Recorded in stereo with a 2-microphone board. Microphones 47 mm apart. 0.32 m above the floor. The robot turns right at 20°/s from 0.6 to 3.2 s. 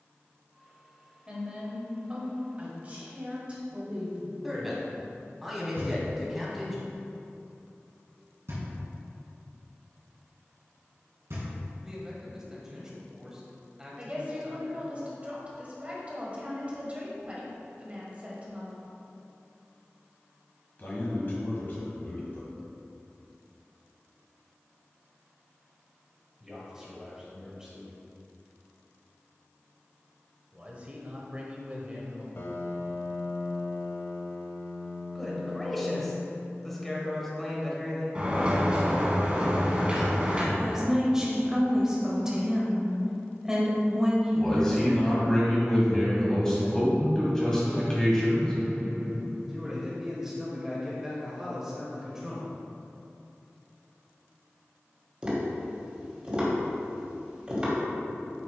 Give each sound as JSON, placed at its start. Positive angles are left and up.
{"t": 1.3, "sound": "a woman speaking", "side_deg": -20, "distance_m": 1.4}
{"t": 2.6, "sound": "a woman speaking", "side_deg": -35, "distance_m": 1.8}
{"t": 4.4, "sound": "a man speaking", "side_deg": -5, "distance_m": 1.8}
{"t": 5.8, "sound": "knocking", "side_deg": -75, "distance_m": 1.9}
{"t": 11.8, "sound": "a man speaking", "side_deg": -15, "distance_m": 1.3}
{"t": 14.0, "sound": "a woman speaking", "side_deg": -30, "distance_m": 1.5}
{"t": 20.8, "sound": "a man speaking", "side_deg": 45, "distance_m": 1.8}
{"t": 26.4, "sound": "a man speaking", "side_deg": -10, "distance_m": 1.9}
{"t": 30.5, "sound": "a man speaking", "side_deg": -30, "distance_m": 1.1}
{"t": 32.4, "sound": "a piano", "side_deg": 55, "distance_m": 0.6}
{"t": 35.1, "sound": "a man speaking", "side_deg": 5, "distance_m": 1.3}
{"t": 38.1, "sound": "a sliding door", "side_deg": -25, "distance_m": 1.0}
{"t": 40.5, "sound": "a woman speaking", "side_deg": -10, "distance_m": 1.0}
{"t": 44.4, "sound": "a man speaking", "side_deg": 10, "distance_m": 2.0}
{"t": 49.4, "sound": "a man speaking", "side_deg": -10, "distance_m": 1.3}
{"t": 55.2, "sound": "tapping", "side_deg": -20, "distance_m": 1.8}